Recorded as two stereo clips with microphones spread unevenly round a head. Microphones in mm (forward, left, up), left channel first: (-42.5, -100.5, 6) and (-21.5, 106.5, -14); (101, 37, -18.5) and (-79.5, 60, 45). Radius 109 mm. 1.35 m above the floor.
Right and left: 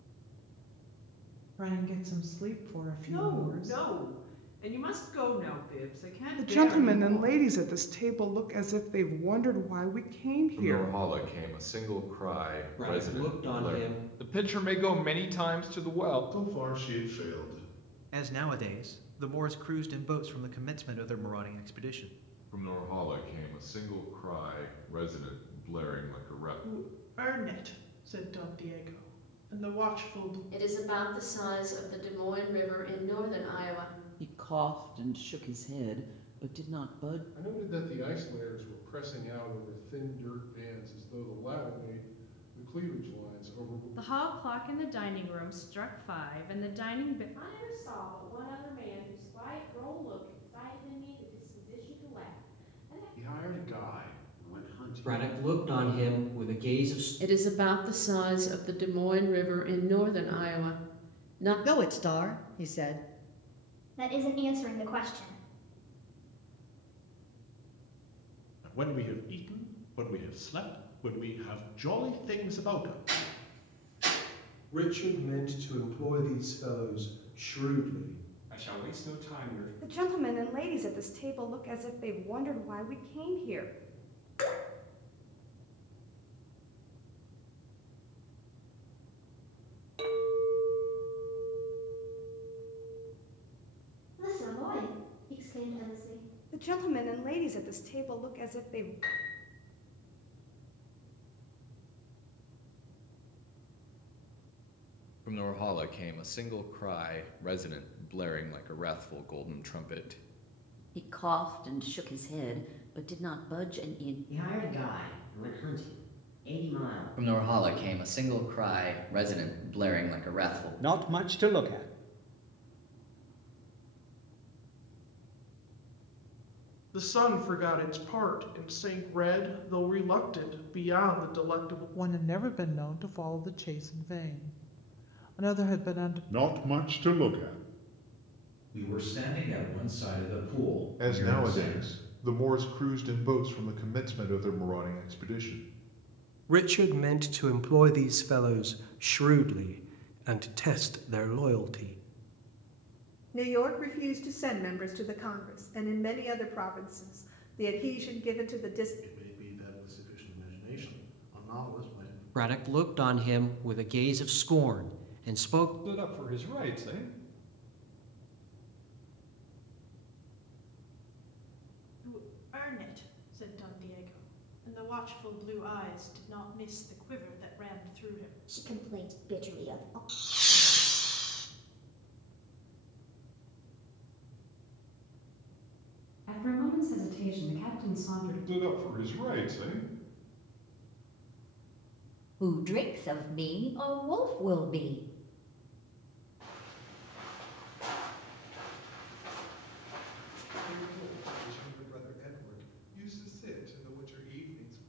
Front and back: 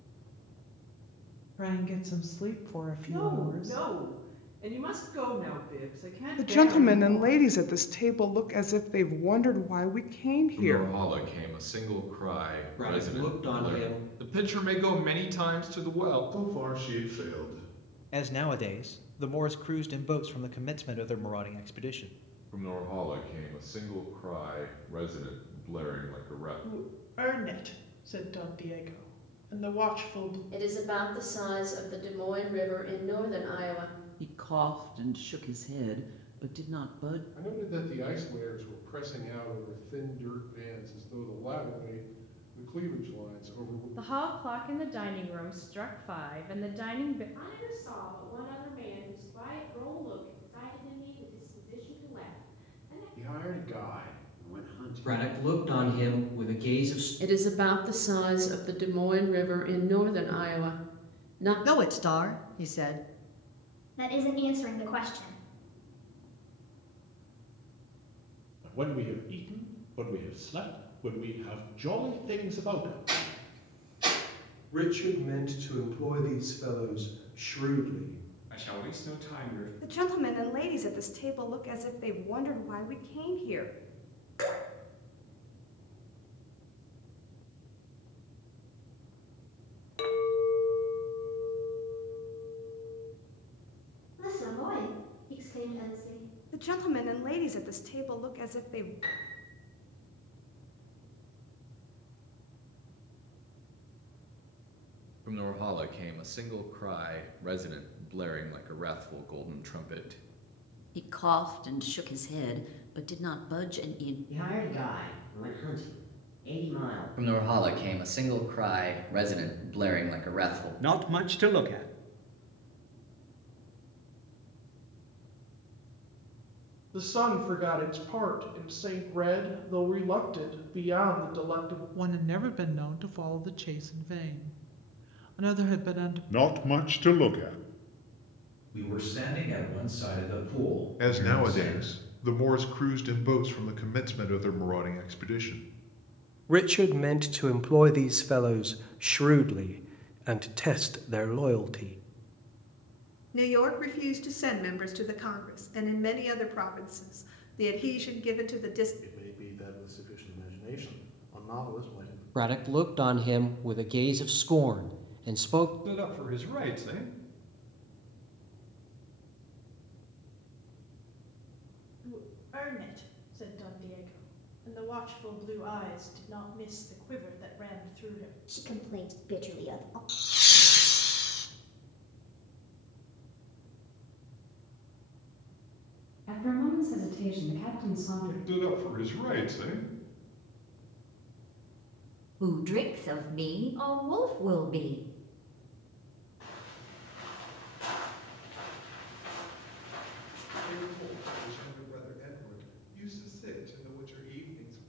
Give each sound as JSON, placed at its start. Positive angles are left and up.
{"t": 1.6, "sound": "a woman speaking", "azimuth_deg": 10, "distance_m": 1.3}
{"t": 3.1, "sound": "a woman speaking", "azimuth_deg": -120, "distance_m": 1.3}
{"t": 6.4, "sound": "a woman speaking", "azimuth_deg": 35, "distance_m": 0.6}
{"t": 10.6, "sound": "a man speaking", "azimuth_deg": 160, "distance_m": 1.5}
{"t": 12.8, "sound": "a man speaking", "azimuth_deg": -30, "distance_m": 2.0}
{"t": 14.2, "sound": "a man speaking", "azimuth_deg": 180, "distance_m": 1.2}
{"t": 16.3, "sound": "a man speaking", "azimuth_deg": -115, "distance_m": 2.5}
{"t": 18.1, "sound": "a man speaking", "azimuth_deg": 55, "distance_m": 0.7}
{"t": 22.5, "sound": "a man speaking", "azimuth_deg": -90, "distance_m": 1.1}
{"t": 26.6, "sound": "a woman speaking", "azimuth_deg": 35, "distance_m": 1.6}
{"t": 30.5, "sound": "a woman speaking", "azimuth_deg": -90, "distance_m": 3.0}
{"t": 34.2, "sound": "a woman speaking", "azimuth_deg": 140, "distance_m": 0.6}
{"t": 37.4, "sound": "a man speaking", "azimuth_deg": -60, "distance_m": 4.0}
{"t": 44.0, "sound": "a woman speaking", "azimuth_deg": -90, "distance_m": 0.6}
{"t": 47.4, "sound": "a woman speaking", "azimuth_deg": -30, "distance_m": 3.5}
{"t": 53.1, "sound": "a man speaking", "azimuth_deg": -90, "distance_m": 3.0}
{"t": 55.0, "sound": "a man speaking", "azimuth_deg": 0, "distance_m": 3.0}
{"t": 57.2, "sound": "a woman speaking", "azimuth_deg": 135, "distance_m": 1.1}
{"t": 61.6, "sound": "a man speaking", "azimuth_deg": -40, "distance_m": 0.6}
{"t": 64.0, "sound": "a woman speaking", "azimuth_deg": -5, "distance_m": 3.0}
{"t": 68.6, "sound": "a man speaking", "azimuth_deg": -120, "distance_m": 1.2}
{"t": 73.1, "sound": "a whoosh", "azimuth_deg": 115, "distance_m": 1.7}
{"t": 74.7, "sound": "a man speaking", "azimuth_deg": -35, "distance_m": 4.0}
{"t": 78.5, "sound": "a man speaking", "azimuth_deg": 5, "distance_m": 3.5}
{"t": 79.8, "sound": "a woman speaking", "azimuth_deg": 0, "distance_m": 1.3}
{"t": 84.4, "sound": "dripping", "azimuth_deg": -85, "distance_m": 2.0}
{"t": 90.0, "sound": "a clink", "azimuth_deg": 15, "distance_m": 1.2}
{"t": 94.2, "sound": "a woman speaking", "azimuth_deg": -25, "distance_m": 3.0}
{"t": 96.5, "sound": "a woman speaking", "azimuth_deg": -35, "distance_m": 0.8}
{"t": 99.0, "sound": "a piano", "azimuth_deg": -70, "distance_m": 3.5}
{"t": 105.3, "sound": "a man speaking", "azimuth_deg": -145, "distance_m": 0.7}
{"t": 111.0, "sound": "a woman speaking", "azimuth_deg": -10, "distance_m": 0.8}
{"t": 114.3, "sound": "a man speaking", "azimuth_deg": -50, "distance_m": 2.0}
{"t": 117.2, "sound": "a man speaking", "azimuth_deg": 135, "distance_m": 1.4}
{"t": 120.8, "sound": "a man speaking", "azimuth_deg": 155, "distance_m": 0.7}
{"t": 126.9, "sound": "a woman speaking", "azimuth_deg": -120, "distance_m": 1.2}
{"t": 131.9, "sound": "a woman speaking", "azimuth_deg": -175, "distance_m": 0.6}
{"t": 136.3, "sound": "a man speaking", "azimuth_deg": 25, "distance_m": 0.7}
{"t": 138.7, "sound": "a man speaking", "azimuth_deg": -35, "distance_m": 4.0}
{"t": 141.0, "sound": "a man speaking", "azimuth_deg": 10, "distance_m": 0.9}
{"t": 146.5, "sound": "a man speaking", "azimuth_deg": 90, "distance_m": 0.6}
{"t": 153.3, "sound": "a woman speaking", "azimuth_deg": -15, "distance_m": 1.0}
{"t": 159.0, "sound": "a man speaking", "azimuth_deg": 65, "distance_m": 1.6}
{"t": 162.3, "sound": "a man speaking", "azimuth_deg": 105, "distance_m": 0.6}
{"t": 165.8, "sound": "a man speaking", "azimuth_deg": 140, "distance_m": 1.0}
{"t": 172.0, "sound": "a woman speaking", "azimuth_deg": -85, "distance_m": 2.0}
{"t": 178.5, "sound": "a woman speaking", "azimuth_deg": 15, "distance_m": 1.6}
{"t": 180.1, "sound": "laughter", "azimuth_deg": -5, "distance_m": 1.0}
{"t": 186.3, "sound": "a woman speaking", "azimuth_deg": -65, "distance_m": 2.5}
{"t": 188.5, "sound": "a man speaking", "azimuth_deg": 15, "distance_m": 2.5}
{"t": 192.4, "sound": "a woman speaking", "azimuth_deg": -165, "distance_m": 1.1}
{"t": 196.4, "sound": "footsteps", "azimuth_deg": -5, "distance_m": 5.5}
{"t": 200.7, "sound": "a woman speaking", "azimuth_deg": -50, "distance_m": 4.5}